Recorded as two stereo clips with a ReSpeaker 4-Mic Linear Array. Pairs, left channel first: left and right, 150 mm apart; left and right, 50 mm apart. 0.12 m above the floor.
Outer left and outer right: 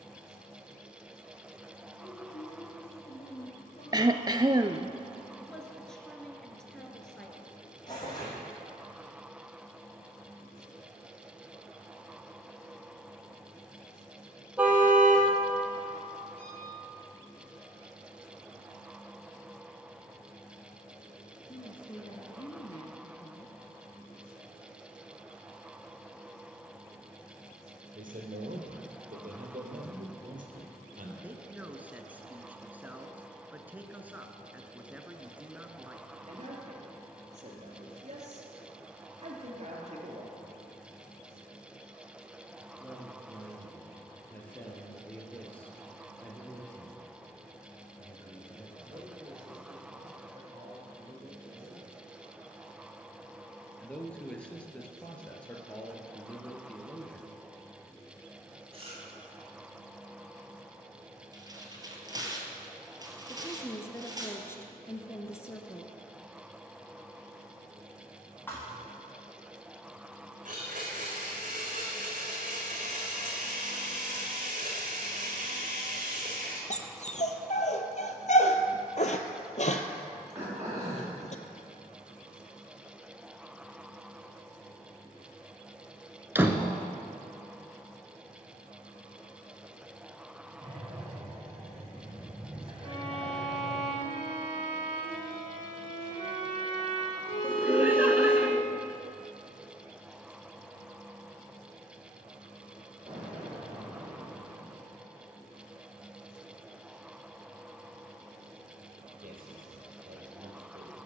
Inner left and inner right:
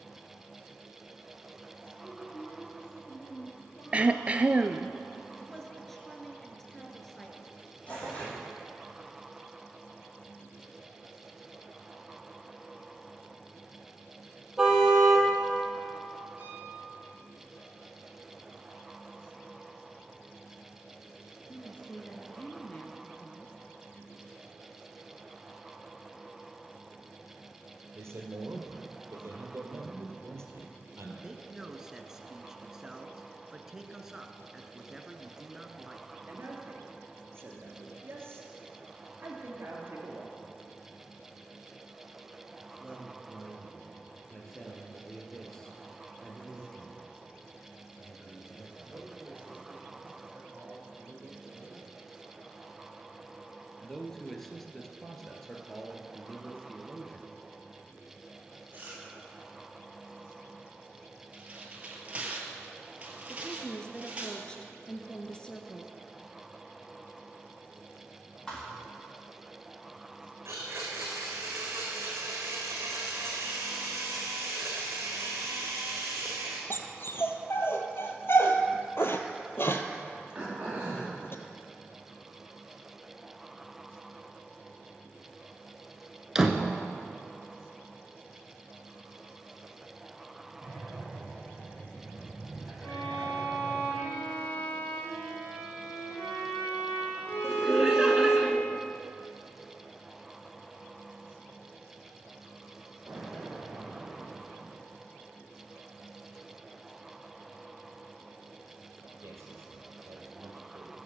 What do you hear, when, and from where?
2.0 s a woman speaking: 50° left (ahead or behind), 4.5 m; by 4.9 s 30° left (ahead or behind), 4.5 m
3.9 s throat clearing: 25° right (ahead or behind), 0.7 m
5.4 s a woman speaking: 5° left (ahead or behind), 2.0 m
7.9 s tearing paper: 25° left (ahead or behind), 5 m
14.6 s a car horn: 10° right (ahead or behind), 2.5 m
16.4 s a piano: 40° right (ahead or behind), 4 m
21.5 s a woman speaking: 30° left (ahead or behind), 1.4 m
27.9 s a man speaking: 60° right (ahead or behind), 2.5 m
31.2 s a man speaking: 10° right (ahead or behind), 1.3 m
36.2 s a man speaking: 45° right (ahead or behind), 2.5 m
42.8 s a man speaking: 10° left (ahead or behind), 3 m
48.8 s a man speaking: 30° right (ahead or behind), 5.5 m
53.8 s a man speaking: 5° left (ahead or behind), 1.9 m
58.7 s chewing: 30° right (ahead or behind), 6.5 m
61.3 s tearing paper: 25° right (ahead or behind), 2.5 m
63.3 s a woman speaking: 15° left (ahead or behind), 1.6 m
68.5 s a thud: 15° left (ahead or behind), 4.5 m
70.5 s a blender: 55° right (ahead or behind), 3.5 m
76.7 s a dog barking: 50° left (ahead or behind), 1.1 m
80.3 s throat clearing: 20° right (ahead or behind), 7 m
86.3 s a door slam: 15° right (ahead or behind), 1.3 m
90.6 s breathing: 30° right (ahead or behind), 6 m
92.8 s a violin: 45° left (ahead or behind), 7 m
97.4 s laughter: 10° right (ahead or behind), 1.4 m
103.1 s an explosion: 20° right (ahead or behind), 5 m
109.2 s a man speaking: 60° right (ahead or behind), 3 m